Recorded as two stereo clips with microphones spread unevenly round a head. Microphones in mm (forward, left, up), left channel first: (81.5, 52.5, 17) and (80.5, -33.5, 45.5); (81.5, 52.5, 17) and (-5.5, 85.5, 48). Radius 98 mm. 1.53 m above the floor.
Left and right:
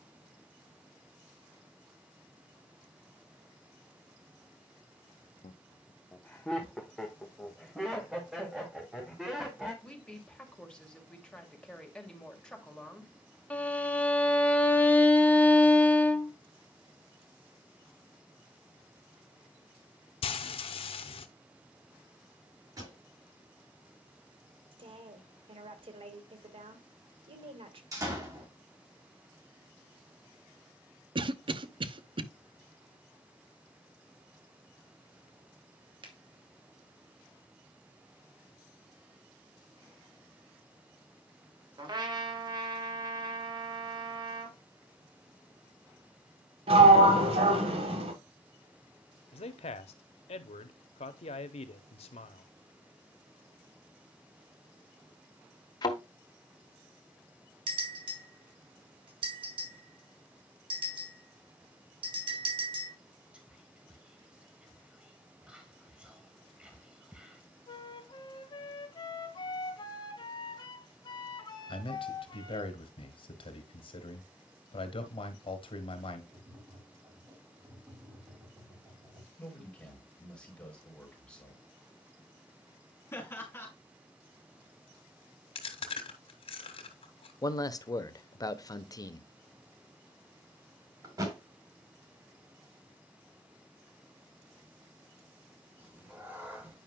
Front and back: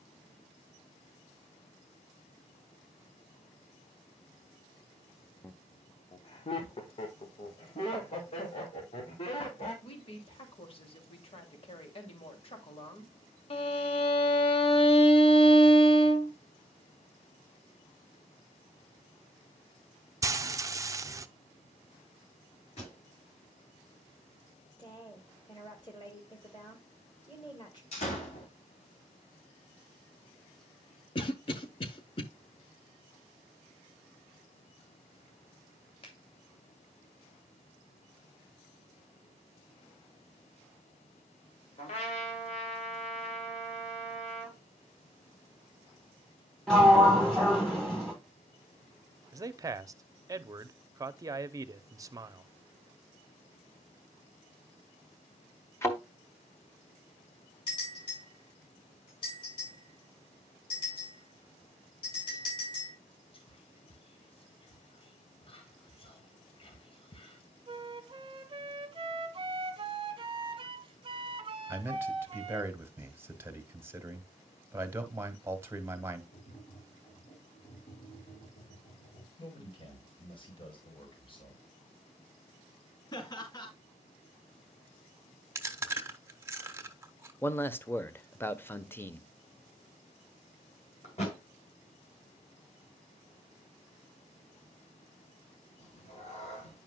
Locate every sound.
5.4 s laughter: 60° left, 0.6 m; by 9.7 s 10° right, 4 m
9.8 s a woman speaking: 5° left, 2.5 m
13.5 s a violin: 5° left, 1.0 m
20.2 s frying: 105° left, 0.7 m
22.8 s a pop: 55° right, 7 m
24.7 s a woman speaking: 90° right, 1.6 m
27.9 s a door slam: 45° right, 3.5 m
31.1 s a cough: 65° right, 0.9 m
36.0 s a finger snap: 75° right, 2 m
41.8 s a trumpet: 60° right, 2 m
46.7 s a sliding door: 110° right, 1.1 m
49.3 s a man speaking: 115° left, 0.7 m
55.8 s a thud: 55° left, 1.4 m
57.7 s a bell: 75° right, 3.5 m
63.3 s whispering: 10° right, 2 m
67.7 s a flute: 120° left, 0.9 m
71.7 s a man speaking: 90° left, 1.6 m
76.3 s tapping: 35° right, 5 m
79.4 s a man speaking: 10° left, 4.5 m
83.1 s laughter: 25° left, 3.5 m
85.5 s chewing: 95° left, 1.6 m
87.4 s a man speaking: 45° left, 1.0 m
91.0 s a thud: 80° right, 2 m
95.8 s a cat meowing: 35° right, 3 m